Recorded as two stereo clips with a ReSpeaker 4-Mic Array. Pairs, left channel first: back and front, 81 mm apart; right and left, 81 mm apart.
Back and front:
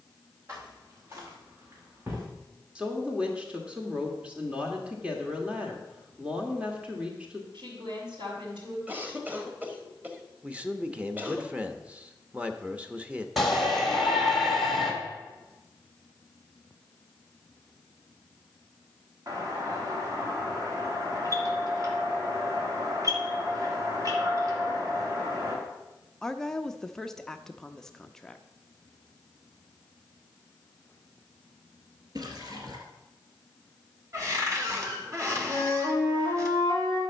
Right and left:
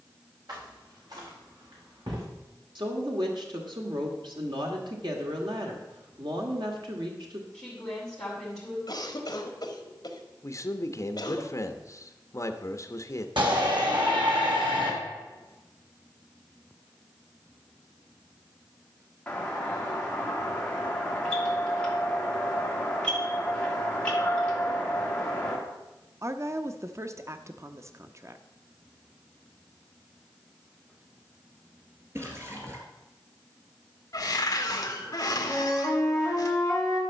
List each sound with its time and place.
0.5 s footsteps: 60° left, 4.5 m; by 2.2 s 65° left, 3.5 m
2.8 s a woman speaking: 75° left, 1.5 m
7.5 s a woman speaking: straight ahead, 4.5 m
8.9 s a cough: 65° right, 1.6 m
10.4 s a man speaking: 65° right, 0.8 m
13.4 s a shout: 90° left, 3 m
19.3 s a doorbell: 15° right, 2.5 m
26.2 s a woman speaking: 100° left, 0.5 m
32.1 s a splash: 35° left, 2 m
34.1 s a cupboard door: 45° right, 1.8 m
35.5 s a flute: 5° left, 3 m